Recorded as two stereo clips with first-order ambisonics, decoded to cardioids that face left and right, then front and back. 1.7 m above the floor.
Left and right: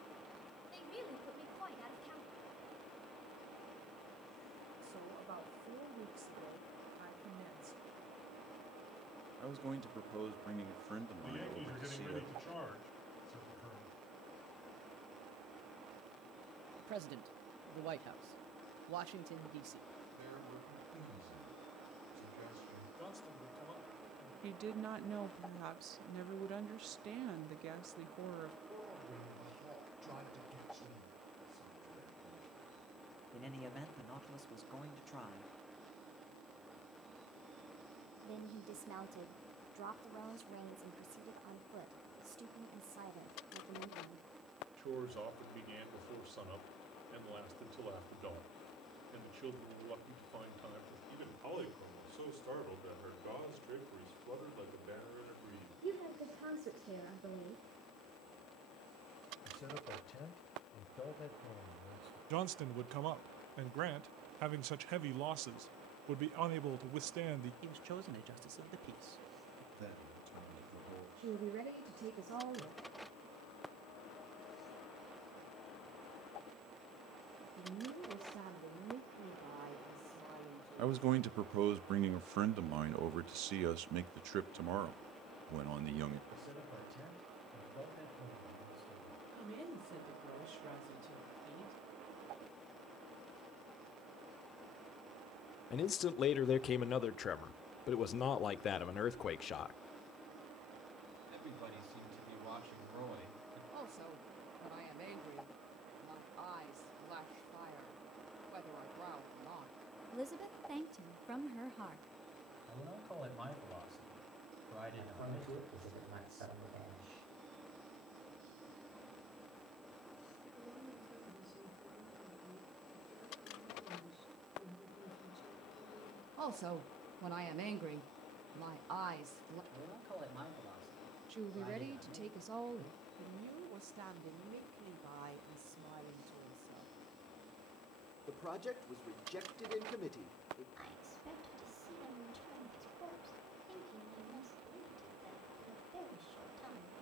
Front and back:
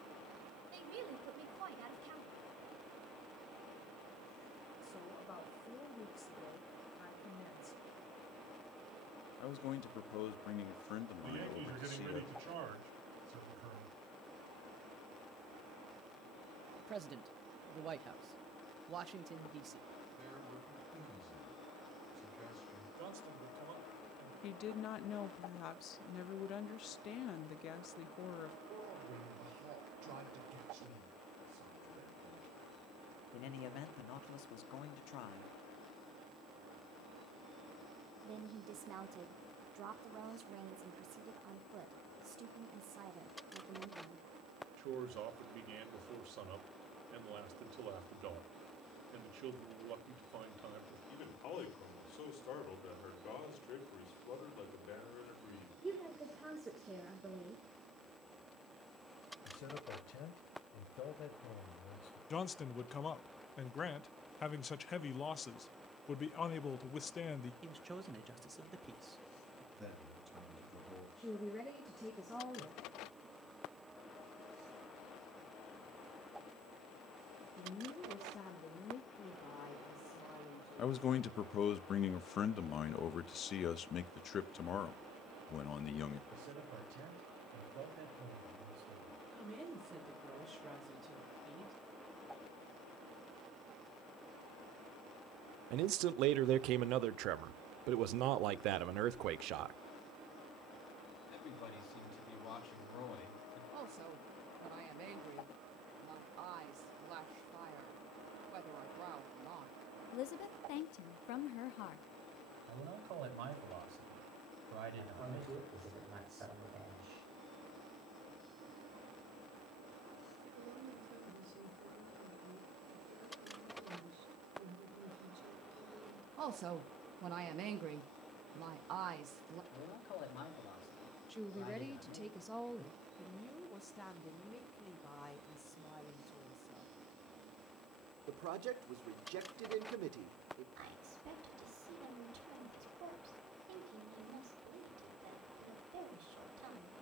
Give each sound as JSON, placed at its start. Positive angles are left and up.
{"t": 0.7, "sound": "a woman speaking", "azimuth_deg": 180, "distance_m": 2.0}
{"t": 4.8, "sound": "a woman speaking", "azimuth_deg": -65, "distance_m": 2.5}
{"t": 9.4, "sound": "a man speaking", "azimuth_deg": -20, "distance_m": 0.9}
{"t": 11.2, "sound": "a man speaking", "azimuth_deg": -175, "distance_m": 4.0}
{"t": 16.8, "sound": "a man speaking", "azimuth_deg": -120, "distance_m": 0.7}
{"t": 20.1, "sound": "a man speaking", "azimuth_deg": -100, "distance_m": 9.0}
{"t": 23.0, "sound": "a man speaking", "azimuth_deg": -170, "distance_m": 2.5}
{"t": 24.4, "sound": "a woman speaking", "azimuth_deg": -45, "distance_m": 0.7}
{"t": 28.7, "sound": "a man speaking", "azimuth_deg": -150, "distance_m": 5.0}
{"t": 33.3, "sound": "a man speaking", "azimuth_deg": -5, "distance_m": 1.0}
{"t": 38.2, "sound": "a woman speaking", "azimuth_deg": -130, "distance_m": 1.7}
{"t": 44.8, "sound": "a man speaking", "azimuth_deg": -145, "distance_m": 2.0}
{"t": 51.1, "sound": "a man speaking", "azimuth_deg": -40, "distance_m": 5.0}
{"t": 55.8, "sound": "a woman speaking", "azimuth_deg": -105, "distance_m": 2.0}
{"t": 59.5, "sound": "a man speaking", "azimuth_deg": 30, "distance_m": 1.1}
{"t": 62.3, "sound": "a man speaking", "azimuth_deg": -65, "distance_m": 0.6}
{"t": 67.6, "sound": "a man speaking", "azimuth_deg": -100, "distance_m": 0.9}
{"t": 69.7, "sound": "a man speaking", "azimuth_deg": -100, "distance_m": 3.5}
{"t": 71.2, "sound": "a woman speaking", "azimuth_deg": -85, "distance_m": 1.9}
{"t": 77.6, "sound": "a woman speaking", "azimuth_deg": -60, "distance_m": 2.5}
{"t": 80.8, "sound": "a man speaking", "azimuth_deg": -55, "distance_m": 0.7}
{"t": 86.3, "sound": "a man speaking", "azimuth_deg": -155, "distance_m": 3.0}
{"t": 89.3, "sound": "a woman speaking", "azimuth_deg": -105, "distance_m": 7.5}
{"t": 95.7, "sound": "a man speaking", "azimuth_deg": 150, "distance_m": 0.7}
{"t": 101.3, "sound": "a man speaking", "azimuth_deg": -45, "distance_m": 3.5}
{"t": 103.7, "sound": "a woman speaking", "azimuth_deg": -145, "distance_m": 1.3}
{"t": 110.1, "sound": "a woman speaking", "azimuth_deg": -10, "distance_m": 0.8}
{"t": 112.7, "sound": "a man speaking", "azimuth_deg": -165, "distance_m": 4.5}
{"t": 115.0, "sound": "a man speaking", "azimuth_deg": -115, "distance_m": 3.5}
{"t": 120.5, "sound": "a woman speaking", "azimuth_deg": 180, "distance_m": 4.5}
{"t": 126.4, "sound": "a woman speaking", "azimuth_deg": -135, "distance_m": 1.2}
{"t": 129.7, "sound": "a man speaking", "azimuth_deg": -25, "distance_m": 3.0}
{"t": 131.3, "sound": "a woman speaking", "azimuth_deg": -90, "distance_m": 0.7}
{"t": 133.2, "sound": "a woman speaking", "azimuth_deg": -85, "distance_m": 1.6}
{"t": 138.3, "sound": "a man speaking", "azimuth_deg": 175, "distance_m": 1.2}
{"t": 140.8, "sound": "a woman speaking", "azimuth_deg": -155, "distance_m": 6.0}